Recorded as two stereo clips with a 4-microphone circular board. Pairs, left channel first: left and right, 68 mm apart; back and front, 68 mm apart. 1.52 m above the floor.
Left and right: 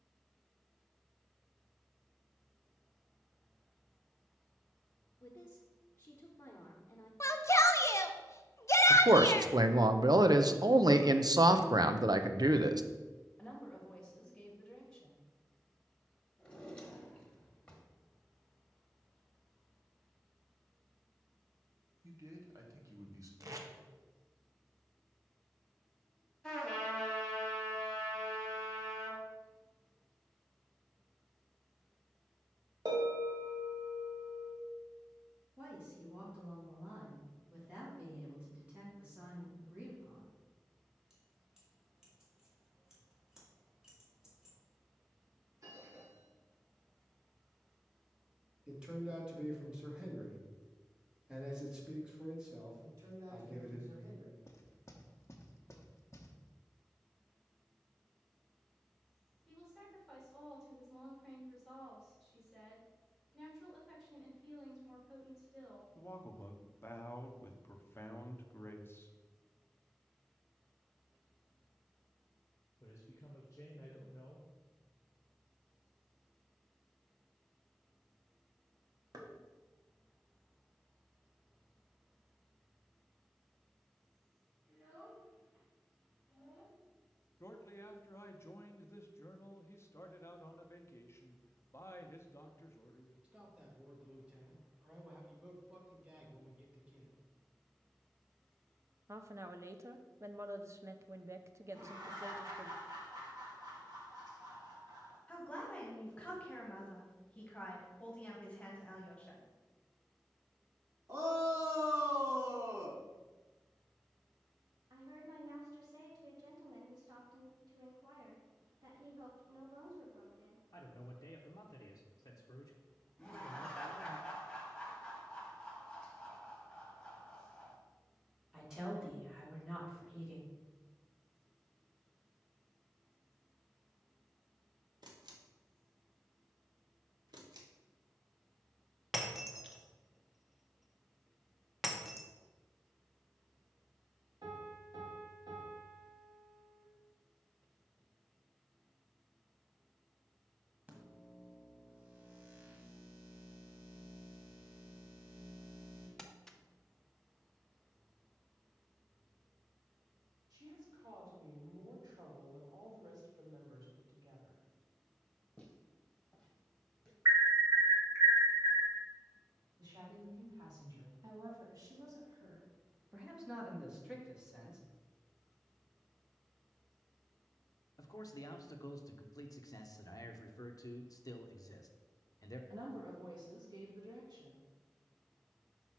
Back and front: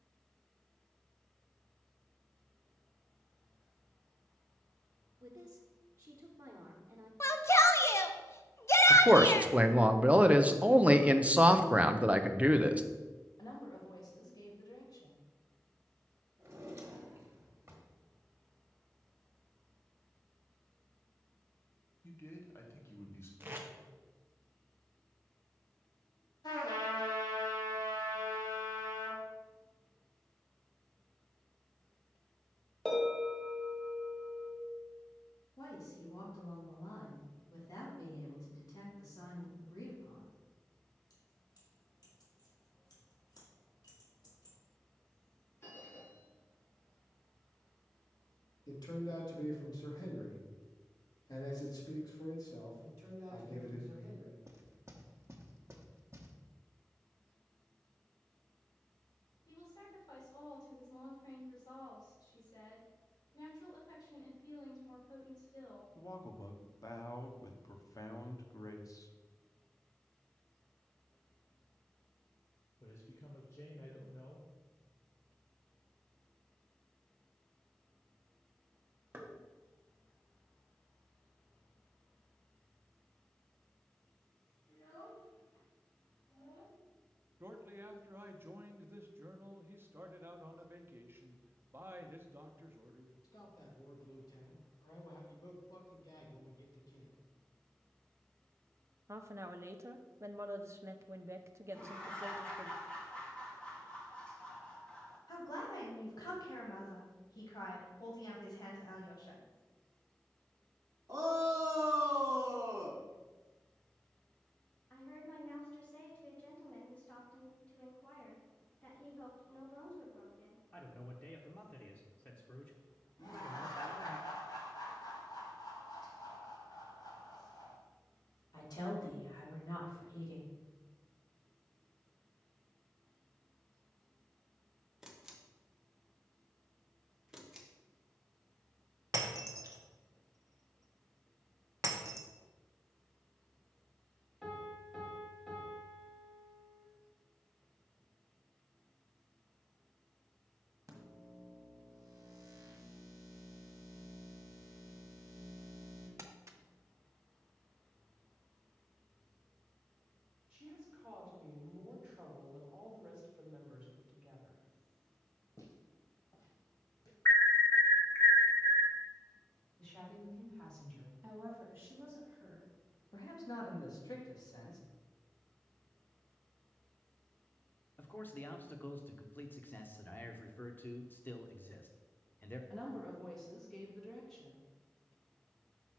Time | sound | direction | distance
5.2 | a woman speaking | 40° left | 1.1 m
7.2 | a shout | 135° left | 0.6 m
8.9 | a man speaking | 70° right | 0.5 m
13.4 | a woman speaking | 170° left | 2 m
16.4 | a drawer | 20° left | 1.4 m
22.0 | a man speaking | 130° right | 1.3 m
23.4 | tape being pulled | 60° right | 0.8 m
26.4 | a trumpet | 175° left | 3.5 m
32.9 | a bell | 95° right | 2 m
35.6 | a woman speaking | 160° right | 2 m
41.1 | keys jangling | 170° right | 2.5 m
45.6 | a bell | 130° right | 3 m
48.7 | a man speaking | 170° right | 2 m
52.8 | a man speaking | 70° right | 2 m
54.5 | knocking | 45° left | 0.9 m
59.5 | a woman speaking | 175° right | 3 m
66.0 | a man speaking | 145° left | 0.8 m
72.8 | a man speaking | 145° left | 1.2 m
79.1 | knocking | 60° right | 1.2 m
84.7 | a child speaking | 160° right | 3.5 m
87.4 | a man speaking | 50° left | 0.8 m
93.2 | a man speaking | 165° right | 1.8 m
99.1 | a woman speaking | 45° right | 0.6 m
101.7 | laughter | 105° right | 2.5 m
105.3 | a woman speaking | 160° left | 1.9 m
111.1 | a shout | 50° right | 1.2 m
114.9 | a woman speaking | 115° right | 3 m
120.7 | a man speaking | 120° left | 0.8 m
123.2 | laughter | 170° left | 2.5 m
128.5 | a woman speaking | 170° right | 3 m
135.0 | a camera shutter | 80° right | 1.1 m
139.1 | breaking glass | 5° right | 0.8 m
144.4 | a piano | 95° right | 2 m
150.9 | a microwave | 30° right | 1.4 m
156.2 | crumpling | 15° left | 0.6 m
160.5 | a woman speaking | 75° right | 2.5 m
165.6 | footsteps | 165° left | 2 m
167.2 | an alarm | 130° right | 1.4 m
169.8 | a woman speaking | 100° right | 3 m
171.2 | a woman speaking | 60° right | 2.5 m
173.1 | a man speaking | 165° right | 1.7 m
178.0 | a man speaking | 120° left | 0.8 m
182.7 | a woman speaking | 95° right | 2.5 m